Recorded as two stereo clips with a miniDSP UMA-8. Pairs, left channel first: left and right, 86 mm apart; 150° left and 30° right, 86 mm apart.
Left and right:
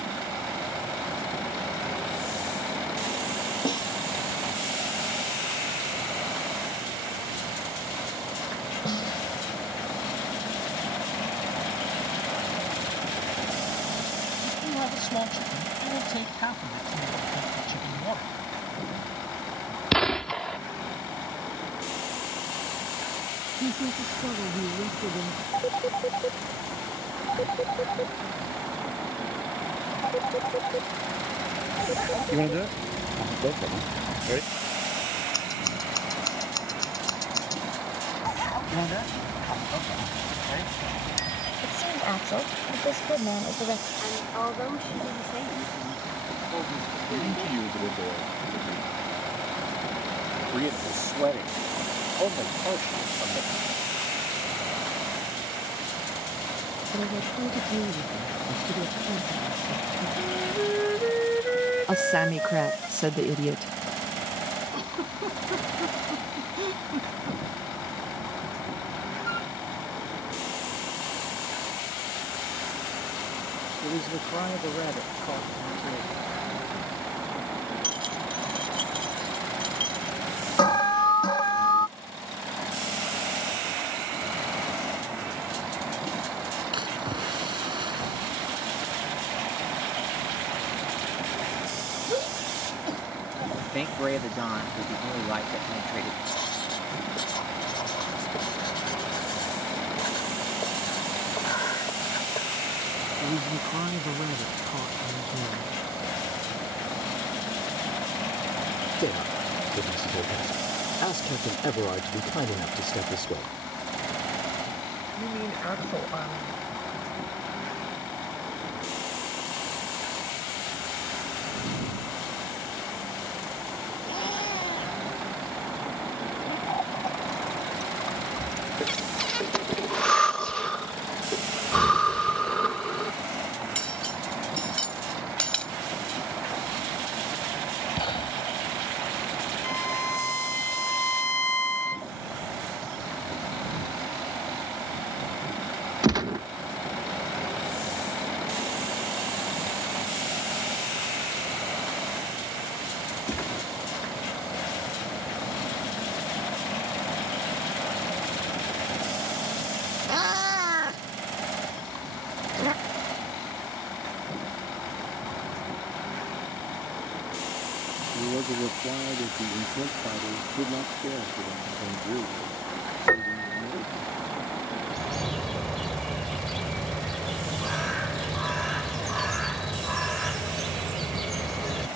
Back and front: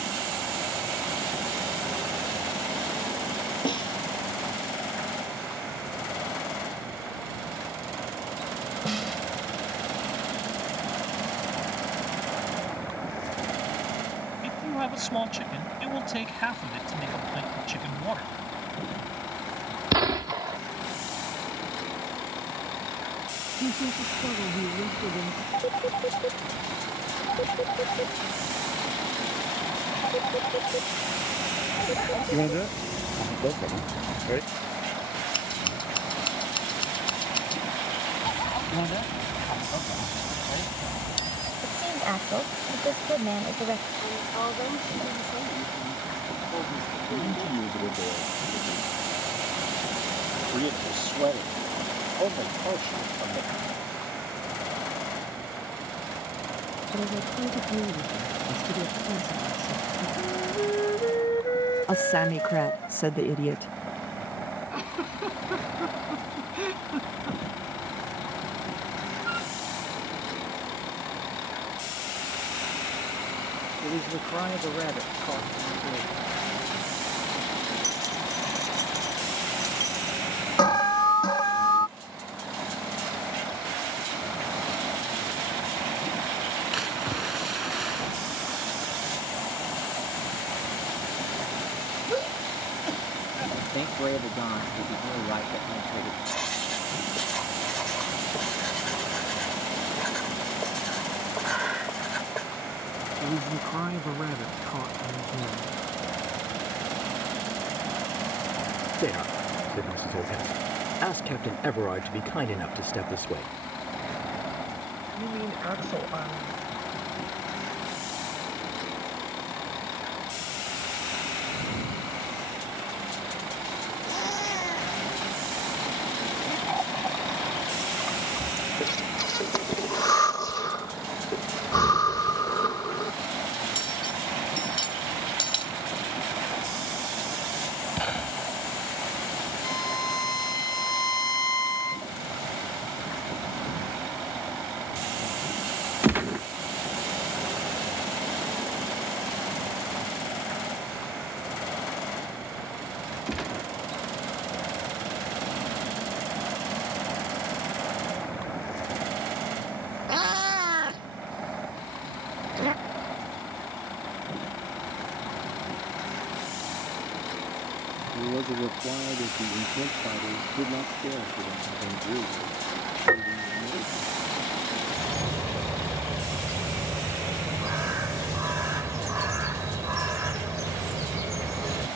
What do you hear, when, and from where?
3.6 s a snare drum: 120° left
8.8 s a snare drum: 55° left
14.4 s a man speaking: 60° left
19.9 s a gunshot: 10° left
23.5 s a woman speaking: 145° right
25.5 s a phone ringing: 150° left
31.8 s a bicycle bell: 155° right
35.3 s scissors: 130° left
38.2 s a bicycle bell: 140° left
41.6 s a woman speaking: 40° left
44.0 s a woman speaking: 160° left
47.1 s a man speaking: 160° left
50.5 s a man speaking: 35° right
56.9 s a woman speaking: 70° right
60.2 s a flute: 170° right
61.9 s a woman speaking: 160° right
64.7 s a giggle: 105° right
69.2 s a flute: 35° left
73.8 s a man speaking: 85° left
77.8 s keys jangling: 75° right
80.6 s an alarm: 120° left
86.7 s a splash: 115° right
92.1 s a shout: 115° right
93.6 s a man speaking: 175° left
96.2 s writing: 70° left
101.5 s breathing: 50° left
103.2 s a man speaking: 90° right
109.0 s a man speaking: 80° left
115.2 s a woman speaking: 25° left
124.1 s a cat meowing: 100° left
126.7 s a running tap: 55° left
128.8 s breathing: 165° left
133.6 s cutlery clinking: 165° left
138.0 s a gunshot: 75° left
139.6 s a violin: 140° left
146.0 s a gunshot: 90° right
153.3 s a gunshot: 55° left
160.1 s a cat meowing: 55° right
168.1 s a man speaking: 65° right
173.1 s a piano: 30° left
174.9 s a bird: 5° left